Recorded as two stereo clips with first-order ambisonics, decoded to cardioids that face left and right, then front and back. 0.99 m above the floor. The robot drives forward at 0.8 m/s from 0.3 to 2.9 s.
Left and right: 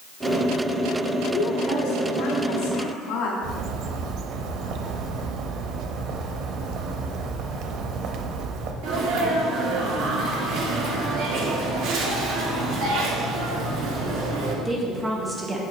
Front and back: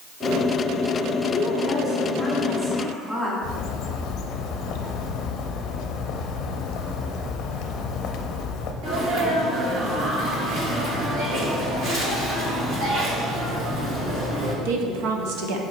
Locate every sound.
1.3 s a woman speaking: 60° left, 2.5 m; by 3.3 s 90° left, 2 m
3.4 s a bird: 45° right, 0.7 m
8.8 s a sneeze: 120° right, 2 m
14.7 s a woman speaking: 170° right, 1.2 m